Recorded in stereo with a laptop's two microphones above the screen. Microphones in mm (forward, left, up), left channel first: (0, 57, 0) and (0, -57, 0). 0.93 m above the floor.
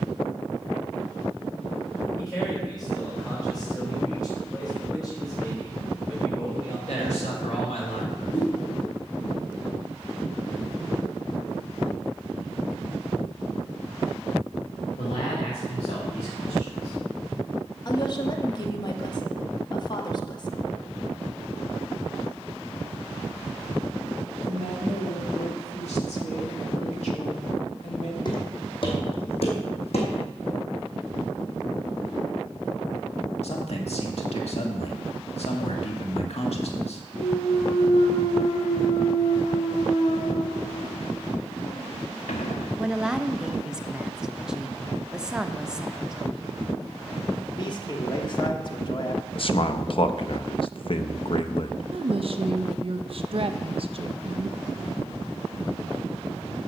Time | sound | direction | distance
2.2 | a man speaking | 40° left (ahead or behind) | 4.5 m
6.9 | a man speaking | 75° left (ahead or behind) | 3 m
8.3 | a whoosh | 60° left (ahead or behind) | 4.5 m
15.0 | a man speaking | 70° left (ahead or behind) | 3 m
17.9 | a woman speaking | 40° left (ahead or behind) | 1.6 m
24.4 | a woman speaking | 70° left (ahead or behind) | 2.5 m
28.2 | footsteps | 45° left (ahead or behind) | 1.8 m
33.4 | a man speaking | 65° left (ahead or behind) | 1.5 m
37.2 | a clunk | 85° left | 1.0 m
42.8 | a woman speaking | 5° right (ahead or behind) | 0.8 m
47.5 | a man speaking | 40° left (ahead or behind) | 1.5 m
49.4 | a man speaking | 50° left (ahead or behind) | 0.7 m
51.9 | a woman speaking | 55° right (ahead or behind) | 0.7 m